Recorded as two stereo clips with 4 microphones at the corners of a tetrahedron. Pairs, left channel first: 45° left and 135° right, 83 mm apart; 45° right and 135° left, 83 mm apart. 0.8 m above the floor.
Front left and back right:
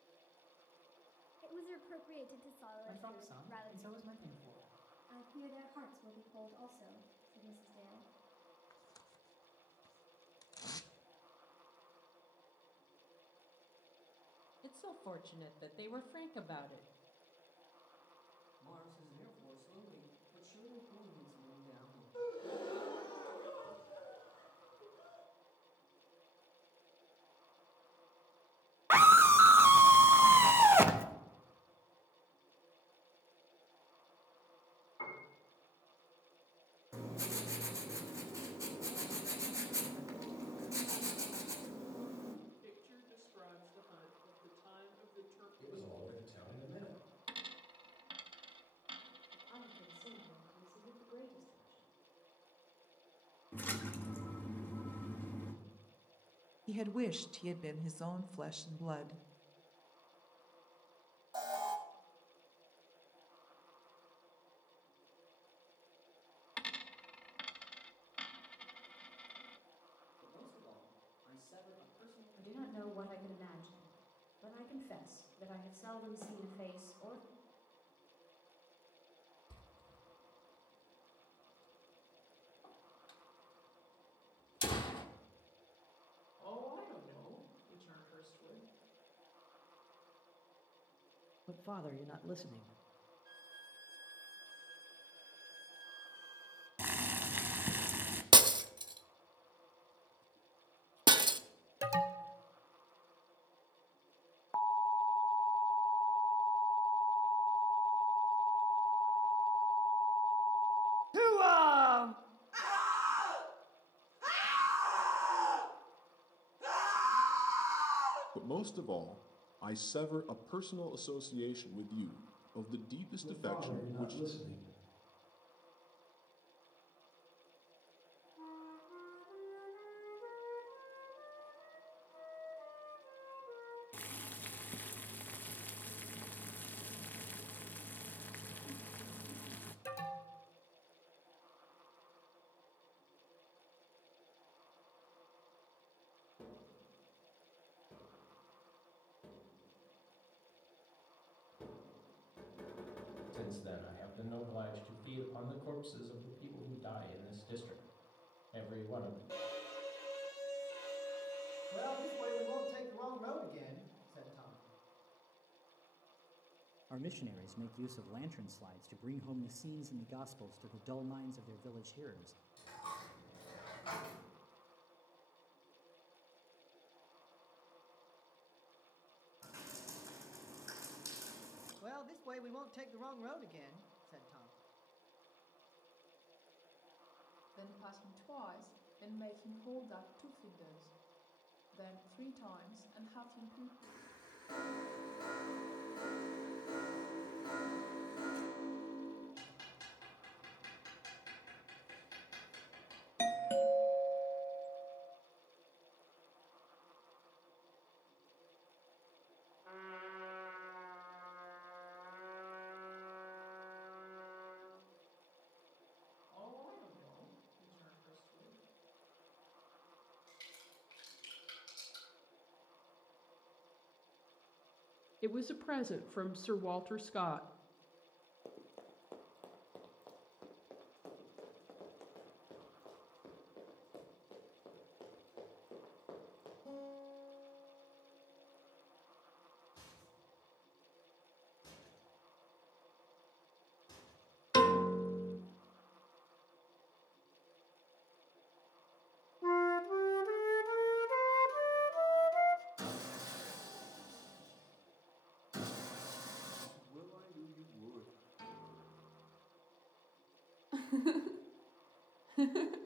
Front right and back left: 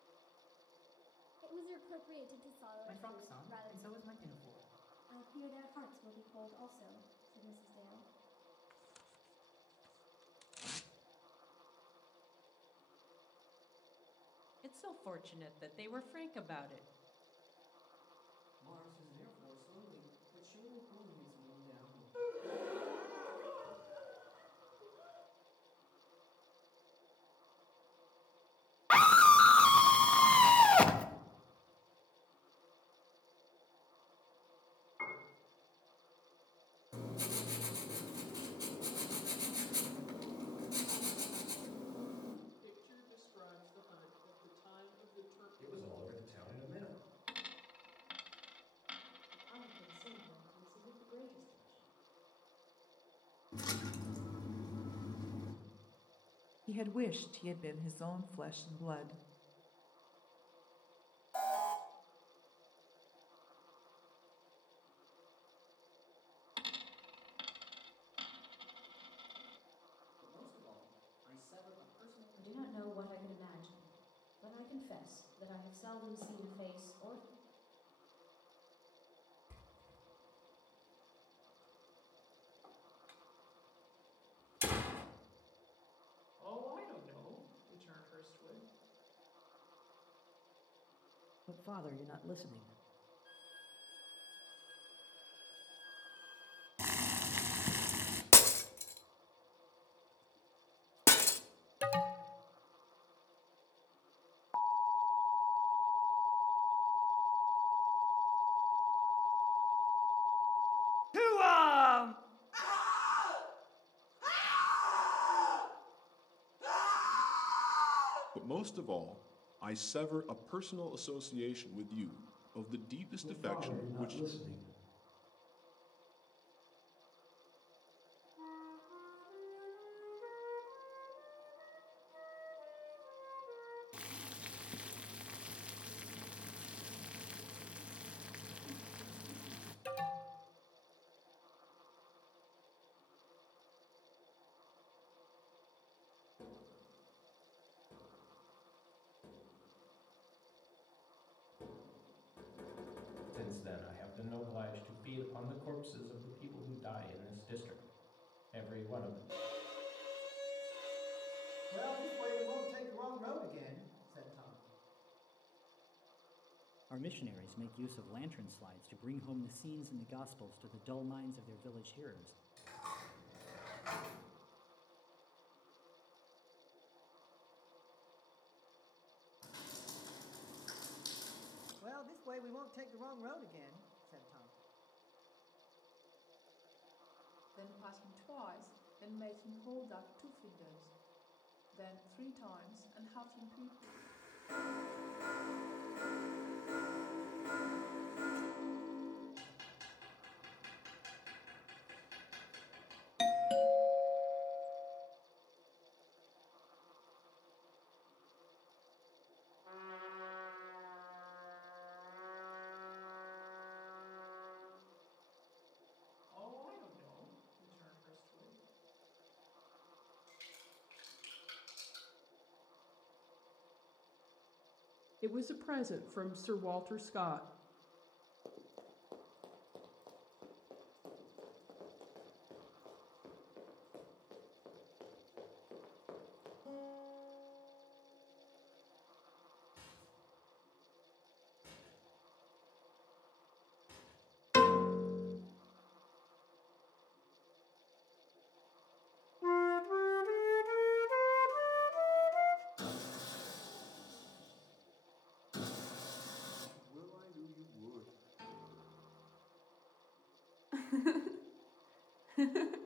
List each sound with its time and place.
1.4 s a woman speaking: 115° left, 1.0 m
2.9 s a man speaking: 110° right, 1.9 m
5.1 s a woman speaking: 90° right, 4 m
8.7 s tearing paper: 45° left, 0.5 m
14.6 s a woman speaking: 50° left, 0.8 m
18.6 s a man speaking: 90° left, 4.5 m
22.1 s a gasp: 65° left, 1.1 m
28.9 s a scream: 110° right, 0.9 m
35.0 s a piano: 40° left, 5 m
36.9 s writing: 175° left, 3.5 m
42.5 s a woman speaking: 80° right, 3 m
45.6 s a man speaking: 65° left, 6.5 m
47.3 s a dropped coin: 150° right, 0.6 m
49.5 s a woman speaking: 10° left, 3 m
53.5 s a splash: 20° right, 1.3 m
56.7 s a woman speaking: 65° right, 0.6 m
61.3 s an alarm: 115° right, 1.9 m
66.6 s a dropped coin: 120° left, 0.6 m
70.2 s a man speaking: 80° left, 5 m
72.4 s a woman speaking: 15° right, 2.5 m
76.2 s a bird: 135° left, 2.5 m
79.5 s a door slam: 70° left, 1.3 m
86.4 s a woman speaking: 55° left, 3.5 m
91.5 s a man speaking: 10° right, 0.6 m
93.2 s a violin: 165° right, 1.1 m
96.8 s boiling: straight behind, 0.8 m
98.3 s breaking glass: 105° right, 0.5 m
101.8 s an alarm: 170° right, 0.7 m
104.5 s an alarm: 5° left, 0.5 m
111.1 s a shout: 130° right, 0.6 m
112.5 s a scream: 90° right, 1.4 m
118.3 s a man speaking: 55° left, 0.6 m
123.2 s a man speaking: 60° left, 5 m
128.4 s a flute: 90° left, 2 m
133.9 s boiling: 85° left, 0.6 m
139.8 s an alarm: 20° left, 1.3 m
146.4 s tapping: 20° right, 0.9 m
153.3 s a man speaking: 20° left, 4 m
159.3 s a violin: 90° left, 3.5 m
161.7 s a man speaking: 85° left, 5 m
166.9 s a man speaking: 100° right, 0.6 m
172.6 s a dropped coin: 45° left, 6.5 m
179.4 s dripping: 85° right, 5 m
181.8 s a man speaking: 150° left, 0.6 m
187.6 s a woman speaking: 5° left, 1.3 m
193.8 s a chime: 75° left, 6 m
199.4 s ticking: 80° left, 6.5 m
203.2 s a doorbell: 60° left, 1.0 m
209.6 s a trumpet: 150° left, 3 m
216.3 s a woman speaking: 45° left, 5 m
220.3 s a crack: 80° left, 5.5 m
225.2 s a woman speaking: 115° left, 0.5 m
228.4 s running footsteps: 90° left, 1.2 m; by 232.1 s 130° left, 3.5 m
231.1 s running footsteps: 85° left, 6 m; by 236.6 s 45° left, 3.5 m
236.7 s a guitar: 90° left, 5 m
239.8 s a rattle: 70° left, 3 m
244.5 s a piano: 10° left, 1.0 m
249.4 s a flute: 5° left, 0.6 m
252.8 s sawing: 90° right, 4.5 m
256.8 s a man speaking: 175° left, 1.5 m
258.4 s a piano: 80° left, 4.5 m
260.7 s a giggle: 160° right, 0.8 m